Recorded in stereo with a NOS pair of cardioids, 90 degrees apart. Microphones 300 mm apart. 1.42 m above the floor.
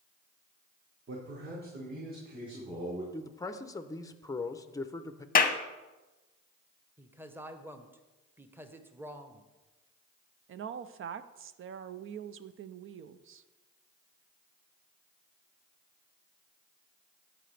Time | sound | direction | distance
1.1 | a man speaking | 40° right | 1.4 m
3.1 | a man speaking | 10° left | 0.6 m
5.3 | a clap | 30° left | 0.8 m
7.0 | a woman speaking | 5° right | 1.0 m
10.5 | a woman speaking | 45° right | 0.5 m